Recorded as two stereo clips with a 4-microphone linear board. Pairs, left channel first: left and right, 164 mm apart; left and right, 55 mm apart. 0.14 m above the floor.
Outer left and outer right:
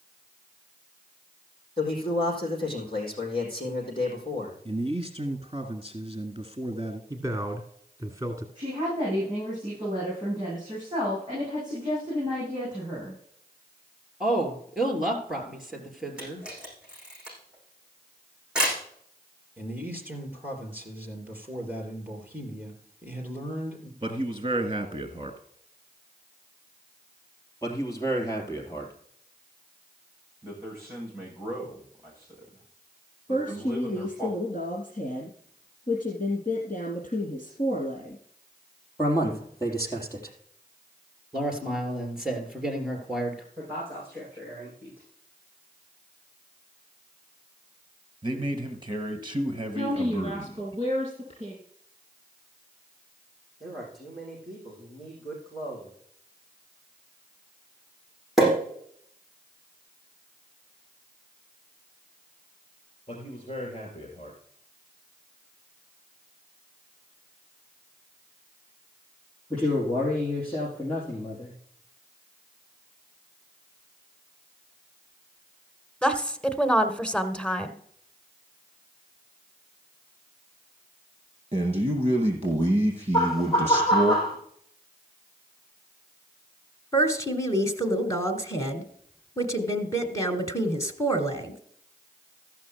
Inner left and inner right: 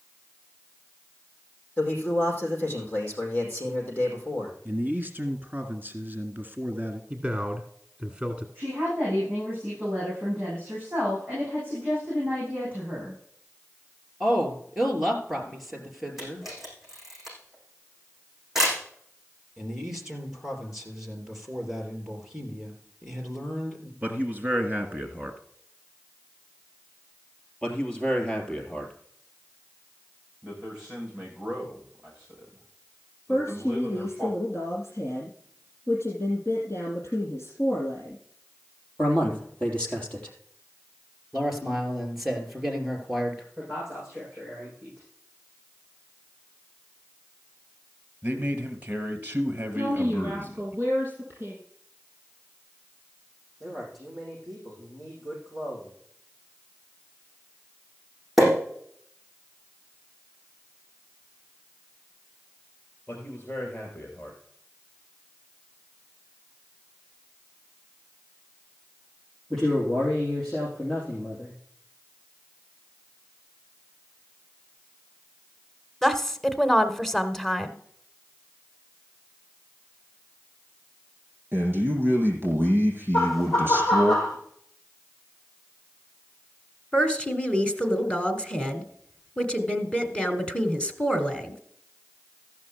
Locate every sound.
1.8 s a man speaking: 35° left (ahead or behind), 5 m
4.7 s a man speaking: 30° right (ahead or behind), 1.6 m
7.1 s a man speaking: 20° right (ahead or behind), 1.7 m
8.6 s a woman speaking: 25° right (ahead or behind), 8.5 m
14.2 s a woman speaking: centre (ahead or behind), 3 m
16.2 s a camera shutter: 5° right (ahead or behind), 6.5 m
19.6 s a man speaking: 10° right (ahead or behind), 3.5 m
24.0 s a man speaking: 30° right (ahead or behind), 2 m
27.6 s a man speaking: 20° left (ahead or behind), 3 m
30.4 s a man speaking: 15° right (ahead or behind), 10 m
33.3 s a woman speaking: 55° left (ahead or behind), 3 m
39.0 s a man speaking: 20° left (ahead or behind), 4 m
41.3 s a man speaking: 5° right (ahead or behind), 3 m
43.6 s a man speaking: 10° right (ahead or behind), 8 m
48.2 s a man speaking: 30° right (ahead or behind), 2.5 m
49.8 s a woman speaking: 35° right (ahead or behind), 4 m
53.6 s a man speaking: centre (ahead or behind), 7 m
58.4 s a pop: centre (ahead or behind), 7 m
63.1 s a man speaking: 35° left (ahead or behind), 3 m
69.5 s a man speaking: 10° left (ahead or behind), 4 m
76.0 s a woman speaking: 5° left (ahead or behind), 1.0 m
81.5 s a man speaking: 40° right (ahead or behind), 4.5 m
83.1 s laughter: centre (ahead or behind), 5.5 m
86.9 s a woman speaking: 20° left (ahead or behind), 1.2 m